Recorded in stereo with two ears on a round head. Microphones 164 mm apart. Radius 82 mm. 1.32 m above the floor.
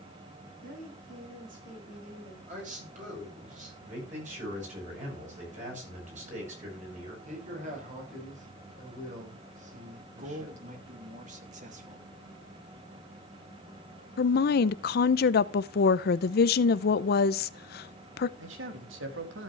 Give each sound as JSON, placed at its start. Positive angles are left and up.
{"t": 0.6, "sound": "a woman speaking", "side_deg": -50, "distance_m": 9.0}
{"t": 2.5, "sound": "a man speaking", "side_deg": -45, "distance_m": 6.5}
{"t": 3.9, "sound": "a man speaking", "side_deg": -45, "distance_m": 8.5}
{"t": 7.3, "sound": "a man speaking", "side_deg": -45, "distance_m": 6.0}
{"t": 10.2, "sound": "a man speaking", "side_deg": -45, "distance_m": 2.5}
{"t": 14.2, "sound": "a woman speaking", "side_deg": 60, "distance_m": 0.6}
{"t": 18.4, "sound": "a man speaking", "side_deg": -80, "distance_m": 2.5}